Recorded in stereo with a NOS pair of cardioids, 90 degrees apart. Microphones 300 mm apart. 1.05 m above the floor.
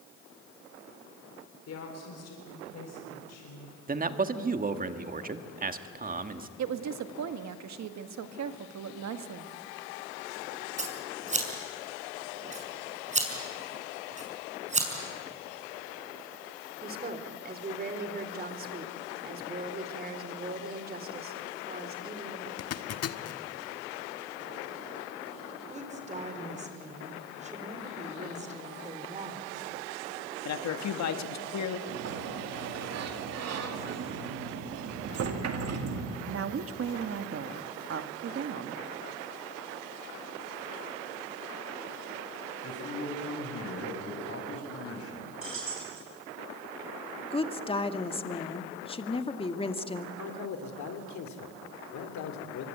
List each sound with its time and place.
1.7 s a woman speaking: 55° left, 4.5 m; by 3.8 s 60° left, 6.5 m
3.9 s a man speaking: 30° right, 1.9 m
6.6 s a woman speaking: 65° right, 1.7 m
10.8 s scissors: 25° right, 6 m
16.8 s a woman speaking: 30° right, 3.5 m
22.6 s a zipper: 55° left, 1.4 m
25.7 s a woman speaking: 25° right, 4 m
30.4 s a man speaking: 65° left, 1.9 m
31.9 s a sliding door: 60° right, 2.5 m
36.3 s a woman speaking: 50° right, 1.7 m
42.6 s a man speaking: 50° left, 6.5 m
45.4 s keys jangling: 45° right, 7 m
47.3 s a woman speaking: 20° left, 1.8 m
50.2 s a man speaking: 70° left, 3 m